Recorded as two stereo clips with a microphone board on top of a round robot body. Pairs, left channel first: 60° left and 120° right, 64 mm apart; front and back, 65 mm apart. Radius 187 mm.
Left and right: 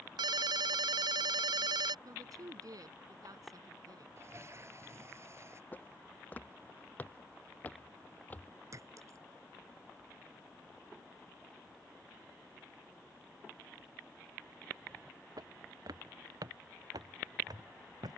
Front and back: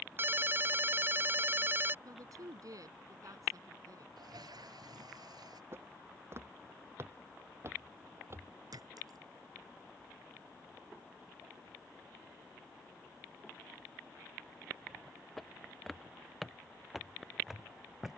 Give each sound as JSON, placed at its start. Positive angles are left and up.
{"t": 0.2, "sound": "a ringtone", "azimuth_deg": -120}
{"t": 2.0, "sound": "a woman speaking", "azimuth_deg": -150}
{"t": 4.2, "sound": "a toilet flushing", "azimuth_deg": -170}
{"t": 5.7, "sound": "footsteps", "azimuth_deg": 125}
{"t": 8.7, "sound": "a clink", "azimuth_deg": -160}
{"t": 15.4, "sound": "footsteps", "azimuth_deg": -85}